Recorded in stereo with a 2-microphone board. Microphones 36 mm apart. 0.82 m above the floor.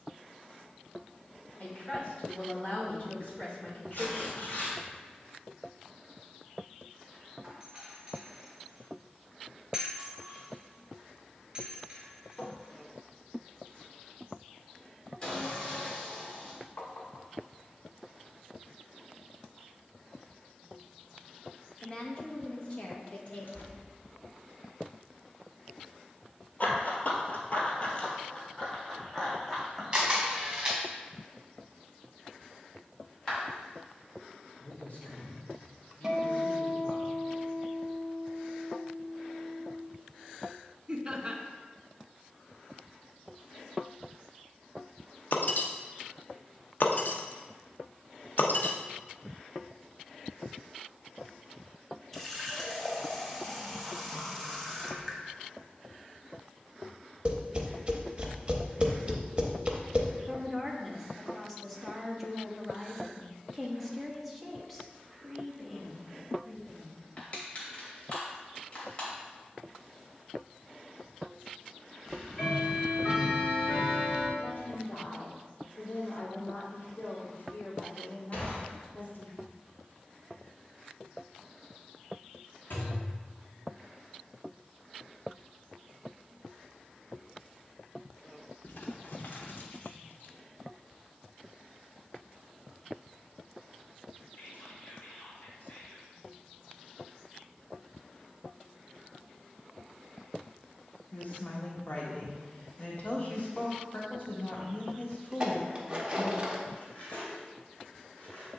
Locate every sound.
1.6 s a woman speaking: 35° left (ahead or behind), 2.5 m
3.9 s tearing paper: 60° left (ahead or behind), 2 m
7.4 s a doorbell: 20° right (ahead or behind), 2.5 m
12.4 s a cupboard door: 45° left (ahead or behind), 0.9 m
15.2 s sawing: 25° left (ahead or behind), 1.8 m
16.8 s tapping: 50° left (ahead or behind), 0.6 m
21.8 s a woman speaking: 35° left (ahead or behind), 1.2 m
23.5 s tearing paper: 85° left, 1.5 m
26.6 s running footsteps: 50° left (ahead or behind), 1.3 m; by 29.8 s 10° left (ahead or behind), 3 m
29.9 s a camera shutter: 25° right (ahead or behind), 2 m
33.3 s a clap: 20° left (ahead or behind), 2.5 m
34.6 s a man speaking: 50° left (ahead or behind), 1.8 m
36.0 s a guitar: 15° right (ahead or behind), 1.1 m
40.9 s laughter: 30° right (ahead or behind), 0.6 m
45.3 s breaking glass: 65° left (ahead or behind), 0.6 m
52.1 s a running tap: 10° left (ahead or behind), 0.9 m
57.2 s tapping: 30° right (ahead or behind), 0.8 m
60.3 s a woman speaking: centre (ahead or behind), 1.1 m
67.2 s crushing: 35° left (ahead or behind), 2.0 m
72.0 s ticking: 5° left (ahead or behind), 2.5 m
74.4 s a woman speaking: 70° left (ahead or behind), 1.9 m
78.3 s a gunshot: 45° left (ahead or behind), 2 m
82.7 s a thud: 55° left (ahead or behind), 2.5 m
88.6 s crumpling: 65° left (ahead or behind), 0.8 m
94.4 s whispering: 65° left (ahead or behind), 2.0 m
101.1 s a woman speaking: 45° left (ahead or behind), 1.3 m
105.3 s dishes clattering: 25° right (ahead or behind), 0.9 m
106.7 s cutlery clinking: 40° left (ahead or behind), 2.5 m